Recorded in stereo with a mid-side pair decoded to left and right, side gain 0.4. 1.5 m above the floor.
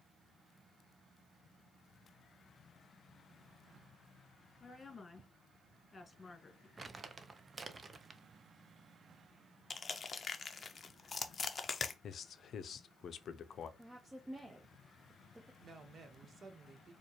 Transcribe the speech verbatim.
Where am I? Asked Margaret. Hist, hist, whispered the court. Perhaps with May. No, men were suddenly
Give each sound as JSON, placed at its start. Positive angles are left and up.
{"t": 4.6, "sound": "a woman speaking", "azimuth_deg": 30, "distance_m": 1.7}
{"t": 6.8, "sound": "crumpling", "azimuth_deg": -35, "distance_m": 0.6}
{"t": 9.7, "sound": "crushing", "azimuth_deg": 40, "distance_m": 0.6}
{"t": 12.0, "sound": "a man speaking", "azimuth_deg": 60, "distance_m": 0.5}
{"t": 13.8, "sound": "a woman speaking", "azimuth_deg": -20, "distance_m": 1.1}
{"t": 15.6, "sound": "a woman speaking", "azimuth_deg": -45, "distance_m": 1.2}